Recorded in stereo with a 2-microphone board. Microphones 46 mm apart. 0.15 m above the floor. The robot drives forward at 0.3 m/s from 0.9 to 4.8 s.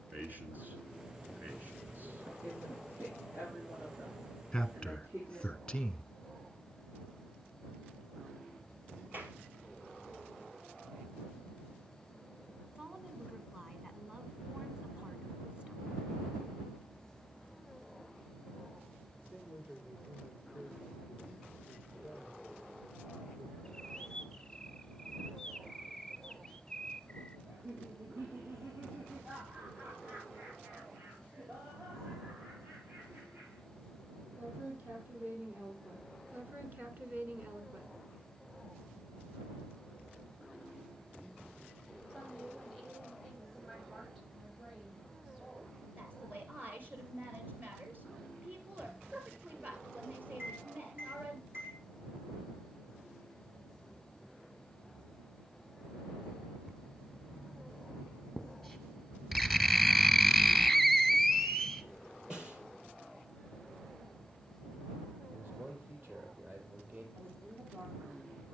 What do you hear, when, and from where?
0.1 s a man speaking: 40° right (ahead or behind), 2 m; by 2.3 s 45° right (ahead or behind), 2 m
2.2 s a woman speaking: 65° right (ahead or behind), 7 m; by 5.5 s 60° right (ahead or behind), 7.5 m
4.5 s a man speaking: 20° left (ahead or behind), 1.2 m
9.1 s a clap: 40° right (ahead or behind), 3.5 m
12.8 s a woman speaking: 20° right (ahead or behind), 1.2 m
19.1 s a man speaking: 45° right (ahead or behind), 9 m
23.6 s a bird: 10° left (ahead or behind), 0.7 m
27.5 s laughter: 55° right (ahead or behind), 4.5 m
34.4 s a woman speaking: 35° right (ahead or behind), 7 m
36.3 s a woman speaking: 40° right (ahead or behind), 1.7 m
42.1 s a woman speaking: 5° right (ahead or behind), 7 m
46.0 s a woman speaking: 45° right (ahead or behind), 4 m
50.4 s a microwave: 65° right (ahead or behind), 5.5 m
56.7 s writing: centre (ahead or behind), 0.9 m
62.3 s a snare drum: 20° right (ahead or behind), 4 m
65.3 s a man speaking: 50° right (ahead or behind), 4.5 m
67.2 s a woman speaking: 50° right (ahead or behind), 8 m